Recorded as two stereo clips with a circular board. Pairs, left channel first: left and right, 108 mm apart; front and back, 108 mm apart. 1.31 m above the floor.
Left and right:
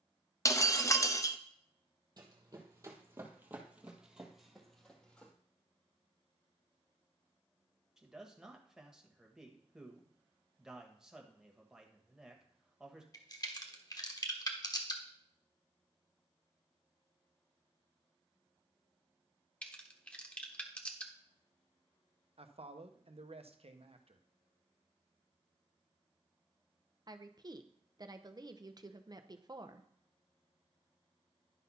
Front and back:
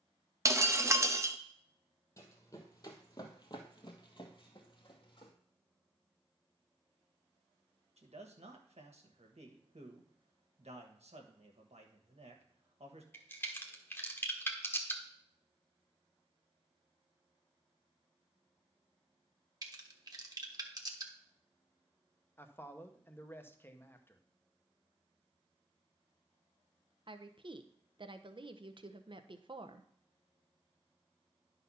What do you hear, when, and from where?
0.5 s breaking glass: 130° left, 0.6 m
2.2 s running footsteps: 50° right, 2 m; by 5.3 s 15° left, 2.0 m
8.0 s a man speaking: 175° right, 1.5 m
13.1 s a crack: 60° left, 1.1 m
19.6 s a crack: 160° left, 1.1 m
22.4 s a man speaking: 70° right, 0.9 m
27.1 s a woman speaking: 140° right, 0.7 m